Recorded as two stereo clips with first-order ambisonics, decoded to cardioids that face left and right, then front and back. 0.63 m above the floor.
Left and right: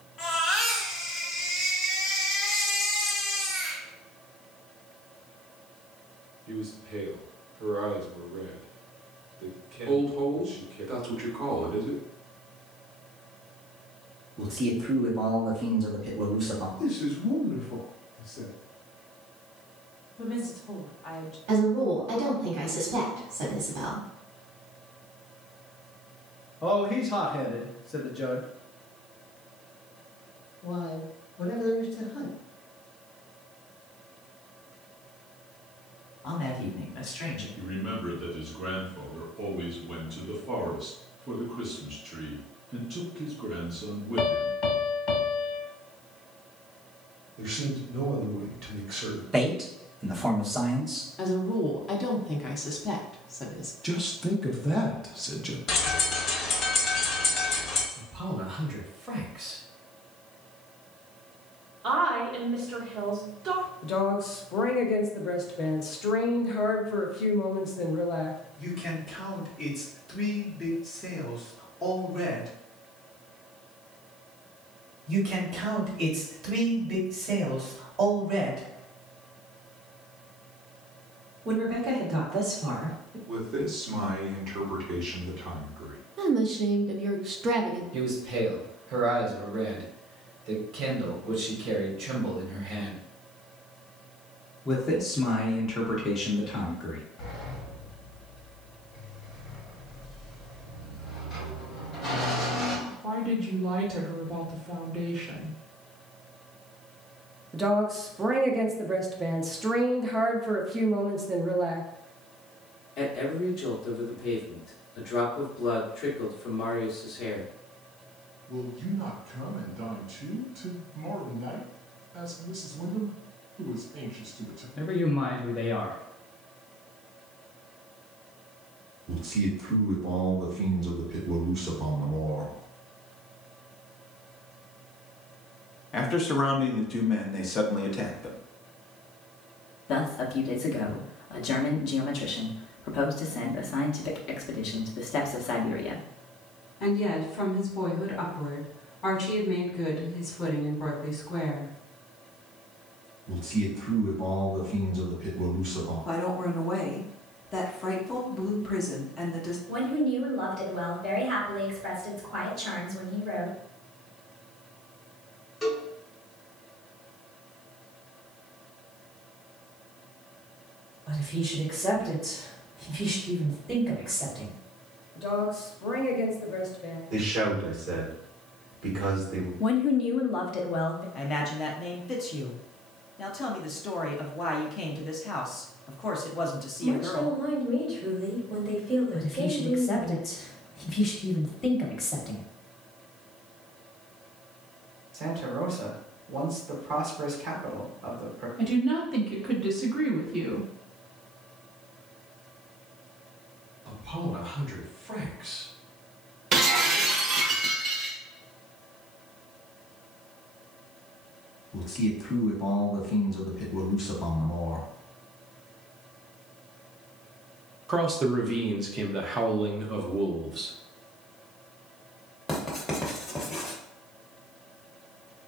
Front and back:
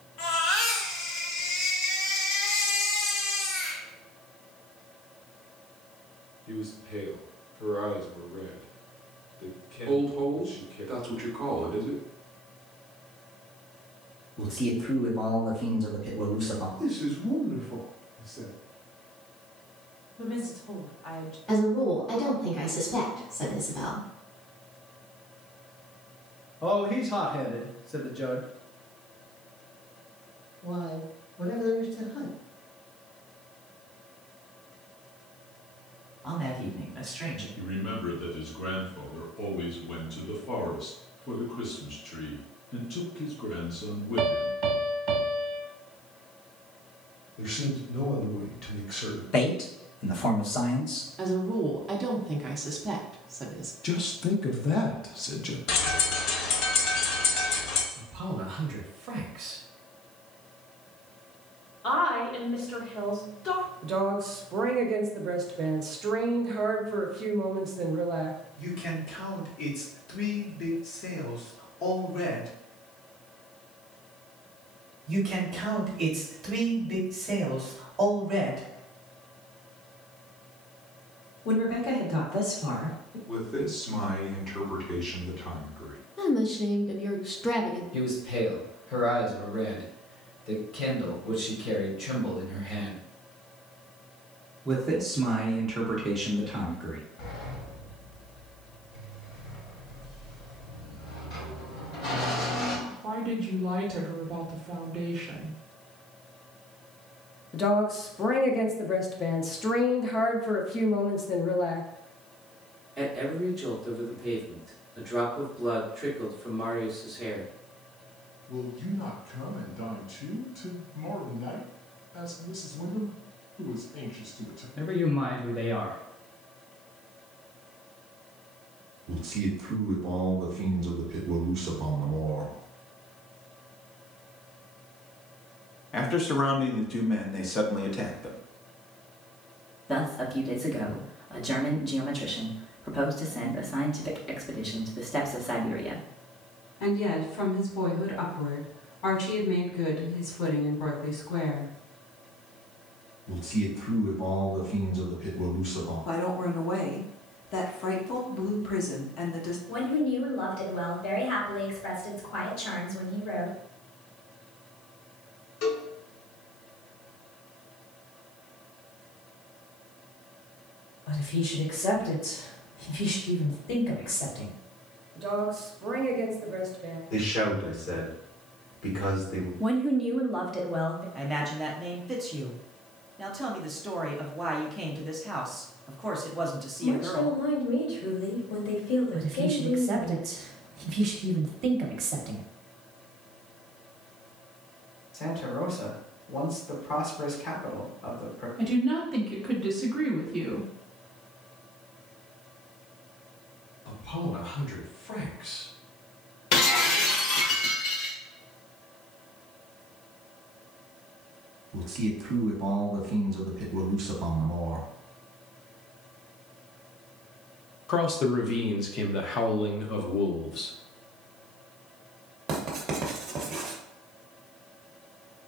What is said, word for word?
He was pale. Her eyes were red. The old hole? That's what you call it, is it? We'll see it through if all the things of the pit were loose upon. This is wonderful, I said. But Missus Fuller, I... As a rule, I don't think I suspect, said Isabel. Oh, he's hot-headed, said the judge. Why, whatever there is to hunt. On that evening, a stranger... He remembered that his grandfather always went to the forest for the Christmas tree and took his grandson with him. There seemed no other way to make certain. Fate, in the form of science? As a rule, I don't think I suspect, said his... Just think of that, said Jim. Upon a hundred francs. I am Mister Hill's doctor. The dog sprang against the breastband, strained hard for a few moments, then relaxed. You can count its three big sails, all red. You can count its three big sails, all red. When Rebecca had got thus far... With this, my interpretation of the time agreed. I'm ashamed of your extravagance. He was pale. Her eyes were red. The candle which she carried trembled in her hand. With this, my interpretation of the time agreed. Why did you lie to her about the foundation? The dog sprang against the breastband, strained hard for a few moments, then relaxed. At every jolt over the pavement, a drop of blood trickled from Marius's hair. Will you not come and dine too tomorrow night? Asked Missus Wyndham, who was anxious to attend. Never you mind who they are. We'll see it through if all the fiends of the pit were loose upon the moor. After surrounding the two men, they suddenly attacked them. Thus, a few days ago, a German geometrician proposed to send a scientific expedition to the steppes of Siberia. And yet, from his boyhood upward, Archie had made good his footing in Berkeley Square. We'll see it through if all the fiends of the pit were loose upon. I don't run away. That frightful blue prison and the dis- One who knew and loved it well very happily expressed its quiet charms when he wrote, But if he should accept it, if he should even think of accepting. The dog sprang against the breastband. They shouted, I said, because they were... One who knew and loved it well. I imagine that name fits you. Now tell me the story of why you came to this house. Of course, it wasn't to see Much a girl. Much don't mind me, truly, what they feel that if he should accept it, if he should even think of accepting it. Santa Rosa, once the prosperous capital of the... Pro I do not think it could disagree with you. Upon a hundred francs. We'll see it through if all the fiends of the pit were loose upon the moor. Across the ravines came the howling of wolves.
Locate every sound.
0.2 s a baby crying: 15° left, 1.2 m
6.5 s a man speaking: 45° right, 1.5 m
9.9 s a woman speaking: 125° right, 1.2 m
14.4 s a man speaking: 50° right, 1.3 m
16.8 s a man speaking: 95° left, 1.0 m
20.2 s a woman speaking: 40° left, 1.6 m
21.5 s a woman speaking: 80° right, 1.2 m
26.6 s a man speaking: 45° left, 0.8 m
30.6 s a man speaking: 45° left, 1.3 m
36.2 s a man speaking: 80° left, 1.4 m
37.6 s a man speaking: 30° right, 1.1 m
44.2 s a piano: 130° left, 0.9 m
47.4 s a man speaking: 50° right, 1.6 m
49.3 s a man speaking: 15° right, 1.1 m
51.2 s a woman speaking: 130° left, 0.7 m
53.8 s a man speaking: straight ahead, 0.7 m
55.7 s a bird: 30° left, 0.7 m
58.0 s a man speaking: 175° right, 0.9 m
61.8 s a woman speaking: 45° right, 1.4 m
63.8 s a woman speaking: 135° left, 0.8 m
68.6 s a man speaking: 15° left, 1.5 m
75.1 s a man speaking: 120° right, 1.4 m
81.5 s a woman speaking: 25° right, 1.6 m
83.3 s a man speaking: 70° right, 1.4 m
86.2 s a woman speaking: 60° right, 0.6 m
87.9 s a man speaking: 50° right, 1.7 m
94.7 s a man speaking: 125° left, 0.8 m
97.2 s a sliding door: 25° left, 1.8 m
102.9 s a woman speaking: 160° right, 1.2 m
107.5 s a woman speaking: 25° right, 0.6 m
113.0 s a man speaking: 80° left, 1.1 m
118.5 s a man speaking: 50° right, 1.8 m
124.8 s a man speaking: 45° left, 0.6 m
129.1 s a man speaking: 150° right, 0.8 m
135.9 s a man speaking: 45° left, 0.7 m
139.9 s a man speaking: 70° left, 0.8 m
146.8 s a woman speaking: 30° left, 1.5 m
153.3 s a man speaking: 50° right, 1.9 m
156.1 s a woman speaking: 25° left, 1.0 m
159.7 s a woman speaking: 20° right, 2 m
165.6 s a cowbell: straight ahead, 1.7 m
171.1 s a woman speaking: 15° right, 2 m
175.2 s a woman speaking: 125° left, 1.0 m
177.1 s a man speaking: 40° right, 1.7 m
179.6 s a woman speaking: 85° left, 0.6 m
181.2 s a man speaking: 100° left, 0.7 m
186.8 s a woman speaking: 10° right, 1.8 m
189.1 s a woman speaking: 155° left, 0.8 m
195.1 s a man speaking: 50° right, 1.6 m
198.6 s a woman speaking: 115° right, 0.9 m
203.8 s a man speaking: 20° right, 1.9 m
206.5 s breaking glass: 30° right, 0.8 m
211.7 s a man speaking: 150° left, 0.9 m
217.9 s a man speaking: 30° right, 0.7 m
222.5 s writing: 160° left, 0.9 m